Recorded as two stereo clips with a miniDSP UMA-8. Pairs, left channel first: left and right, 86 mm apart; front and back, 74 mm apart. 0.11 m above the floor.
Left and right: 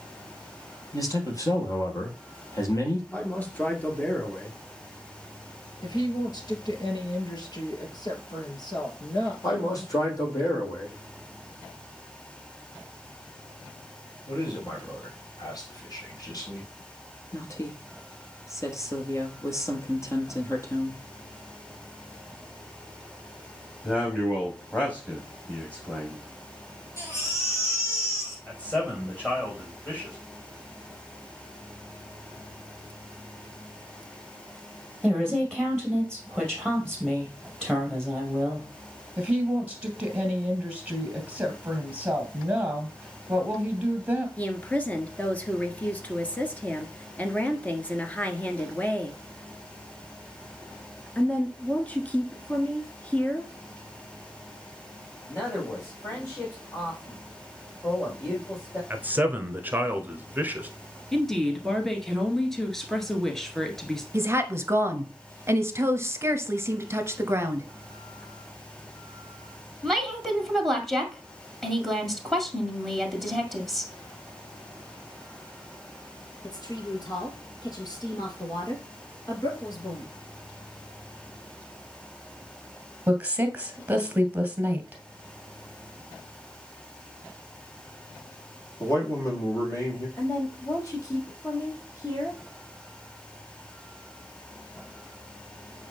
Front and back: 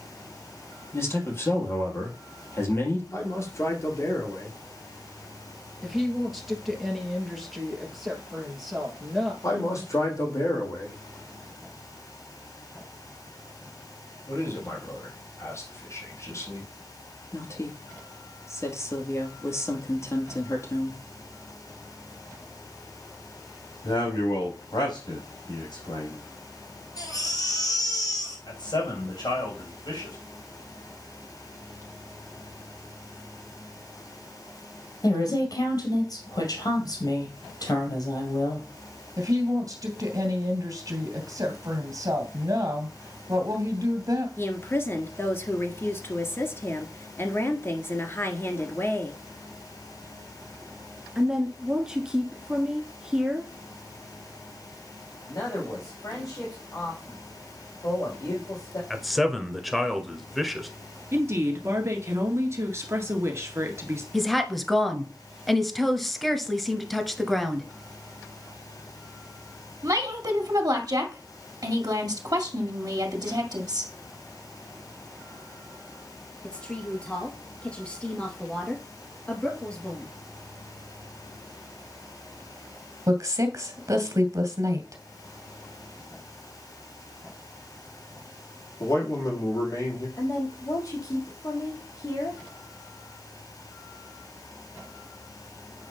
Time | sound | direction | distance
0.9 | a man speaking | 50° left | 3 m
3.1 | a man speaking | 25° left | 2 m
5.8 | a woman speaking | 95° left | 2.5 m
9.4 | a man speaking | 45° left | 4.5 m
14.3 | a man speaking | 50° left | 4.5 m
17.3 | a woman speaking | 40° left | 2 m
23.8 | a man speaking | 15° left | 5 m
27.0 | a baby crying | 30° left | 3 m
28.5 | a man speaking | 20° left | 6 m
35.0 | a woman speaking | 10° left | 3 m
39.2 | a woman speaking | 160° right | 2 m
44.4 | a woman speaking | 30° left | 1.4 m
51.1 | a woman speaking | 125° left | 1.3 m
55.3 | a man speaking | 40° left | 5 m
58.9 | a man speaking | 90° right | 1.2 m
61.1 | a woman speaking | 175° left | 1.6 m
64.1 | a woman speaking | 85° right | 1.2 m
69.8 | a woman speaking | 175° left | 2 m
76.4 | a woman speaking | 75° left | 2 m
83.1 | a woman speaking | 155° right | 2 m
88.8 | a man speaking | 40° left | 3.5 m
90.2 | a woman speaking | 35° left | 4 m